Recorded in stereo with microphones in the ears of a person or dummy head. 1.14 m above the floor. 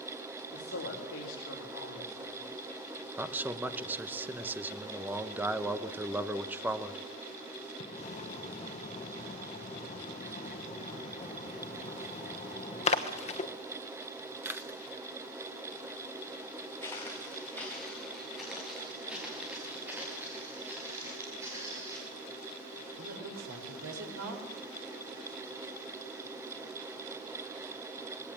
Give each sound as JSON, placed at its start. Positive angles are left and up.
{"t": 0.5, "sound": "a woman speaking", "side_deg": 70, "distance_m": 4.5}
{"t": 3.2, "sound": "a man speaking", "side_deg": -10, "distance_m": 0.9}
{"t": 7.8, "sound": "a splash", "side_deg": 35, "distance_m": 1.1}
{"t": 14.4, "sound": "chewing", "side_deg": -10, "distance_m": 0.9}
{"t": 16.8, "sound": "footsteps", "side_deg": 15, "distance_m": 4.5}
{"t": 23.0, "sound": "a woman speaking", "side_deg": -80, "distance_m": 4.0}